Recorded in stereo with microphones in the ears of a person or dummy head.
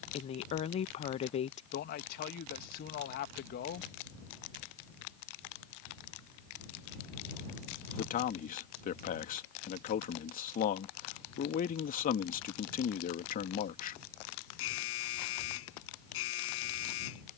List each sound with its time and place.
0.1 s a woman speaking: 40° left (ahead or behind)
1.7 s a man speaking: 55° left (ahead or behind)
7.9 s a man speaking: 45° left (ahead or behind)
14.6 s an alarm: 85° left